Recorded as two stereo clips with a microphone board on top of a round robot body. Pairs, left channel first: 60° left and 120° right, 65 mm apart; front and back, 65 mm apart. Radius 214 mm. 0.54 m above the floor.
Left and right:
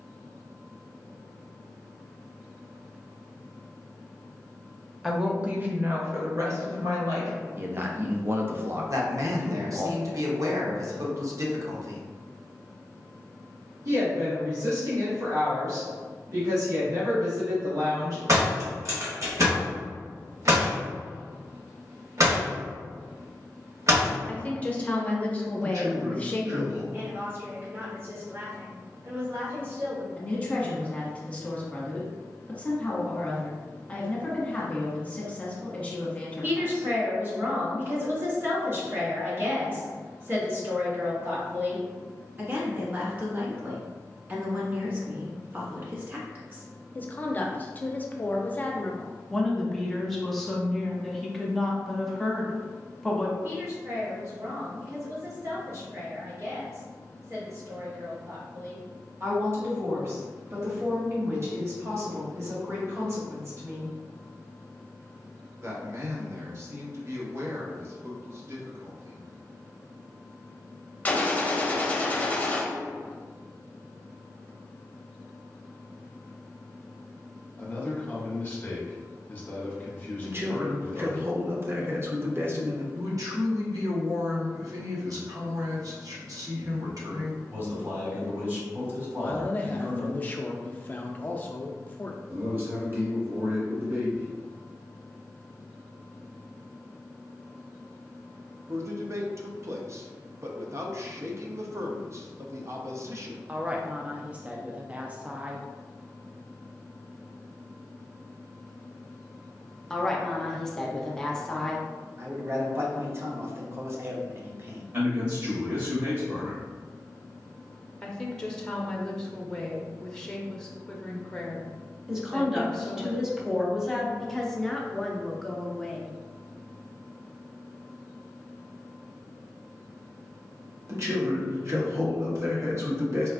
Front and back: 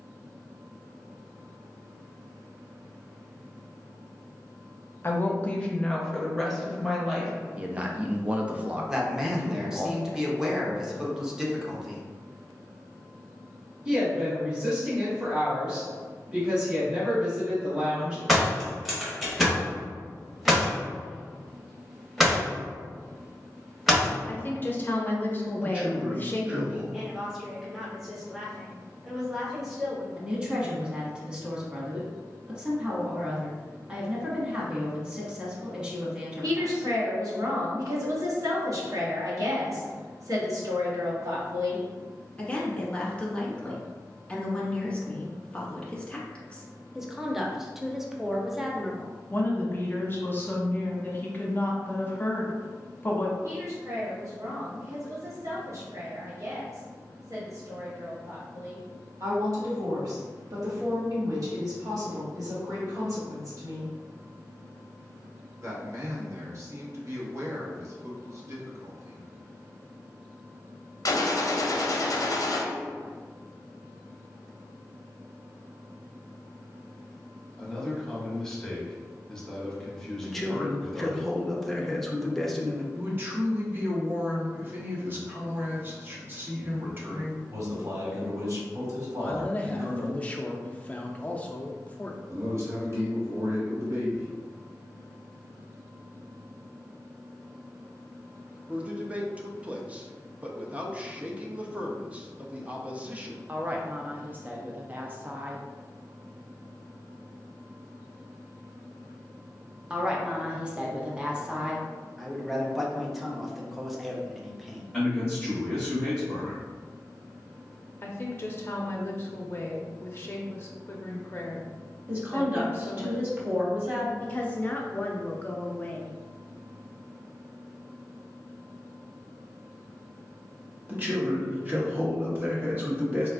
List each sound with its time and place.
5.0 s a woman speaking: 35° right, 0.8 m; by 7.3 s 100° right, 1.6 m
7.6 s a man speaking: 125° right, 0.7 m
8.9 s a man speaking: 100° right, 1.0 m
13.8 s a woman speaking: 110° right, 1.8 m
18.3 s a door slam: 95° right, 1.4 m
24.3 s a woman speaking: 15° left, 0.9 m
25.6 s a man speaking: 115° right, 1.7 m
26.9 s a woman speaking: 100° right, 1.2 m
30.2 s a woman speaking: 115° left, 1.3 m
36.4 s a woman speaking: 165° right, 1.6 m
42.4 s a woman speaking: 70° right, 1.4 m
47.0 s a woman speaking: 100° left, 0.8 m
49.3 s a woman speaking: 25° right, 1.1 m
53.4 s a woman speaking: 155° right, 1.9 m
59.2 s a woman speaking: 160° right, 1.7 m
65.6 s a man speaking: 155° right, 1.3 m
71.0 s a gunshot: straight ahead, 0.7 m
77.6 s a man speaking: 75° left, 1.2 m
80.2 s a man speaking: 85° right, 0.9 m
82.9 s a man speaking: 125° right, 1.2 m
87.5 s a man speaking: 170° right, 1.9 m
89.1 s a man speaking: 40° left, 0.6 m
92.3 s a man speaking: 160° right, 1.3 m
98.7 s a man speaking: 120° right, 0.7 m
103.5 s a woman speaking: 165° right, 0.6 m
109.9 s a woman speaking: 130° left, 0.9 m
112.2 s a man speaking: 95° right, 0.9 m
114.9 s a man speaking: 100° right, 1.7 m
118.0 s a woman speaking: 10° right, 0.8 m
122.1 s a woman speaking: 165° left, 1.3 m
124.2 s a woman speaking: 20° right, 0.7 m
130.9 s a man speaking: 125° right, 1.2 m